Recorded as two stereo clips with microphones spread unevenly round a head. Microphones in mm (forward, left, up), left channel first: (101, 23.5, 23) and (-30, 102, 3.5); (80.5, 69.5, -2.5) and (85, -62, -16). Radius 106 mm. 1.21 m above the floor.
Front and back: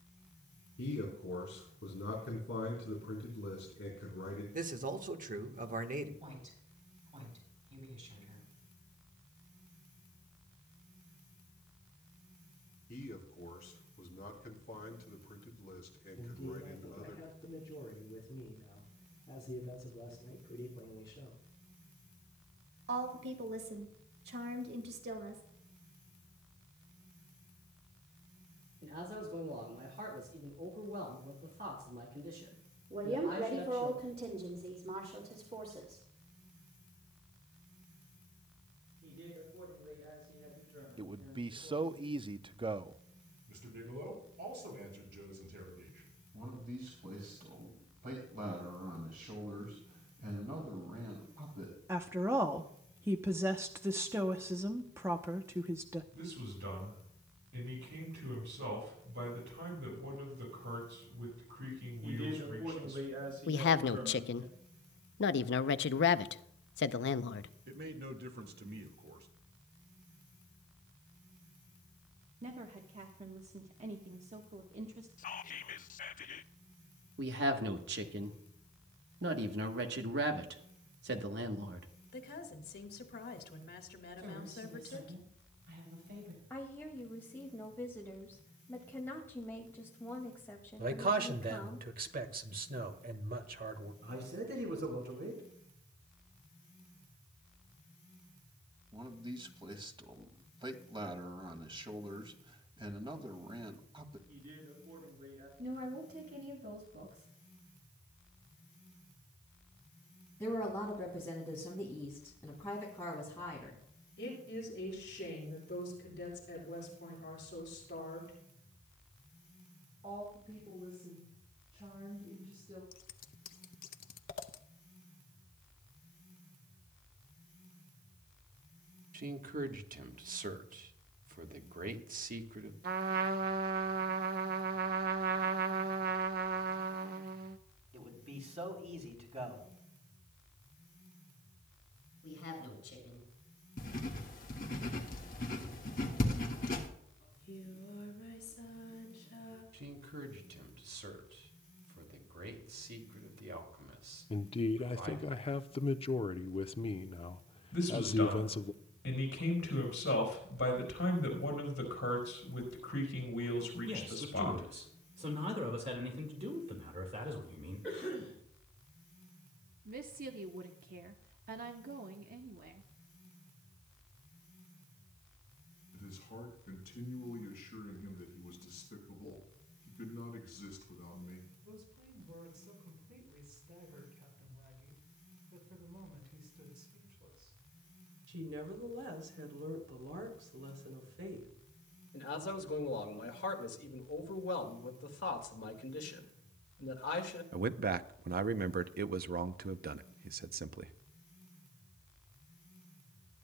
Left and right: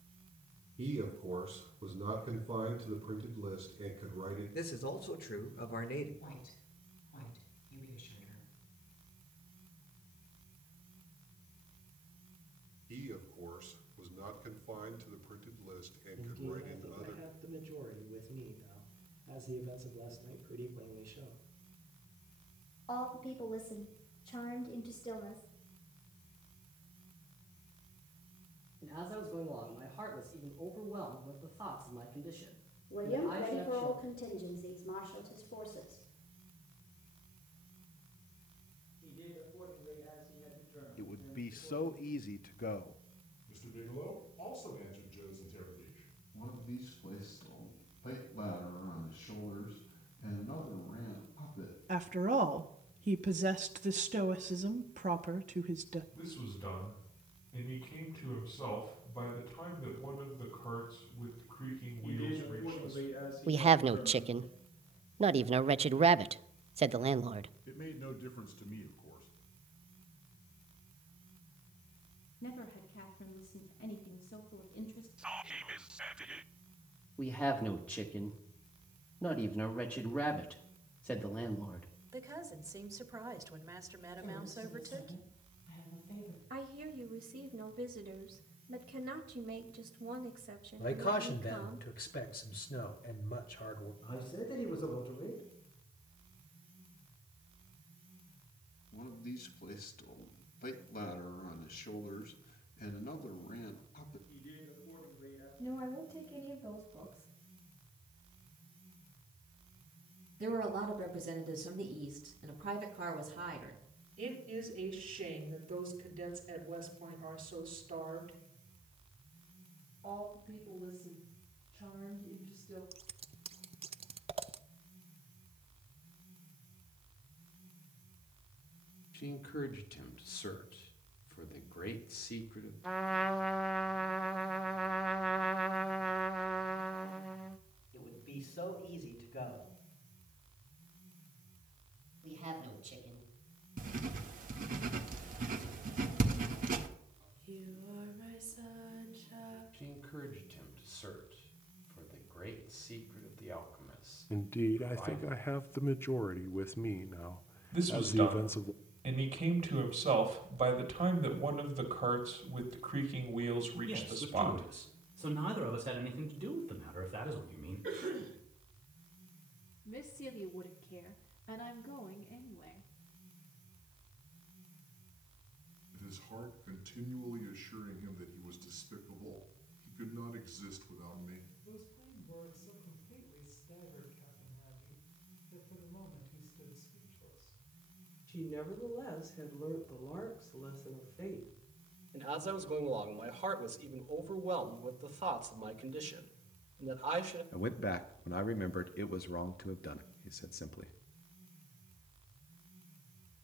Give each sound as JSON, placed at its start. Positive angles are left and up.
{"t": 0.8, "sound": "a man speaking", "azimuth_deg": -50, "distance_m": 3.5}
{"t": 4.5, "sound": "a man speaking", "azimuth_deg": 120, "distance_m": 1.4}
{"t": 6.2, "sound": "a woman speaking", "azimuth_deg": 105, "distance_m": 8.5}
{"t": 12.9, "sound": "a man speaking", "azimuth_deg": -85, "distance_m": 2.5}
{"t": 16.2, "sound": "a man speaking", "azimuth_deg": -105, "distance_m": 7.5}
{"t": 22.9, "sound": "a woman speaking", "azimuth_deg": 160, "distance_m": 2.0}
{"t": 28.8, "sound": "a man speaking", "azimuth_deg": -160, "distance_m": 1.9}
{"t": 32.9, "sound": "a woman speaking", "azimuth_deg": 100, "distance_m": 2.5}
{"t": 39.0, "sound": "a man speaking", "azimuth_deg": 175, "distance_m": 7.5}
{"t": 41.0, "sound": "a man speaking", "azimuth_deg": 95, "distance_m": 0.7}
{"t": 43.5, "sound": "a man speaking", "azimuth_deg": 150, "distance_m": 7.0}
{"t": 46.3, "sound": "a man speaking", "azimuth_deg": 130, "distance_m": 3.5}
{"t": 51.9, "sound": "a woman speaking", "azimuth_deg": -135, "distance_m": 0.7}
{"t": 56.1, "sound": "a man speaking", "azimuth_deg": 170, "distance_m": 8.5}
{"t": 62.0, "sound": "a man speaking", "azimuth_deg": 120, "distance_m": 6.5}
{"t": 63.5, "sound": "a woman speaking", "azimuth_deg": -45, "distance_m": 0.5}
{"t": 67.7, "sound": "a man speaking", "azimuth_deg": 140, "distance_m": 1.9}
{"t": 72.4, "sound": "a woman speaking", "azimuth_deg": 105, "distance_m": 1.3}
{"t": 75.2, "sound": "whispering", "azimuth_deg": -10, "distance_m": 0.6}
{"t": 77.2, "sound": "a woman speaking", "azimuth_deg": 175, "distance_m": 1.2}
{"t": 82.1, "sound": "a woman speaking", "azimuth_deg": -25, "distance_m": 2.0}
{"t": 84.2, "sound": "a woman speaking", "azimuth_deg": 145, "distance_m": 3.0}
{"t": 86.5, "sound": "a woman speaking", "azimuth_deg": -115, "distance_m": 2.0}
{"t": 90.8, "sound": "a man speaking", "azimuth_deg": 135, "distance_m": 1.6}
{"t": 94.0, "sound": "a man speaking", "azimuth_deg": 160, "distance_m": 4.0}
{"t": 98.9, "sound": "a man speaking", "azimuth_deg": 95, "distance_m": 2.0}
{"t": 104.3, "sound": "a man speaking", "azimuth_deg": 120, "distance_m": 8.0}
{"t": 105.6, "sound": "a woman speaking", "azimuth_deg": -165, "distance_m": 6.0}
{"t": 110.4, "sound": "a woman speaking", "azimuth_deg": -110, "distance_m": 2.5}
{"t": 114.2, "sound": "a woman speaking", "azimuth_deg": -75, "distance_m": 7.5}
{"t": 120.0, "sound": "a woman speaking", "azimuth_deg": -145, "distance_m": 4.5}
{"t": 122.9, "sound": "scissors", "azimuth_deg": -45, "distance_m": 0.5}
{"t": 129.1, "sound": "a man speaking", "azimuth_deg": 120, "distance_m": 1.3}
{"t": 132.8, "sound": "a trumpet", "azimuth_deg": 180, "distance_m": 0.6}
{"t": 137.9, "sound": "a man speaking", "azimuth_deg": 105, "distance_m": 3.5}
{"t": 142.2, "sound": "a woman speaking", "azimuth_deg": -65, "distance_m": 6.5}
{"t": 143.8, "sound": "writing", "azimuth_deg": -75, "distance_m": 1.4}
{"t": 147.2, "sound": "singing", "azimuth_deg": -75, "distance_m": 4.0}
{"t": 149.7, "sound": "a man speaking", "azimuth_deg": 180, "distance_m": 2.5}
{"t": 154.3, "sound": "a man speaking", "azimuth_deg": 20, "distance_m": 0.7}
{"t": 157.7, "sound": "a man speaking", "azimuth_deg": -60, "distance_m": 4.5}
{"t": 163.9, "sound": "a man speaking", "azimuth_deg": -150, "distance_m": 1.9}
{"t": 167.8, "sound": "a cough", "azimuth_deg": -125, "distance_m": 7.0}
{"t": 169.8, "sound": "a woman speaking", "azimuth_deg": 145, "distance_m": 0.8}
{"t": 175.9, "sound": "a man speaking", "azimuth_deg": -85, "distance_m": 5.0}
{"t": 181.6, "sound": "a woman speaking", "azimuth_deg": 135, "distance_m": 8.5}
{"t": 188.3, "sound": "a woman speaking", "azimuth_deg": 175, "distance_m": 3.0}
{"t": 192.1, "sound": "a man speaking", "azimuth_deg": -55, "distance_m": 2.0}
{"t": 197.5, "sound": "a man speaking", "azimuth_deg": 130, "distance_m": 0.6}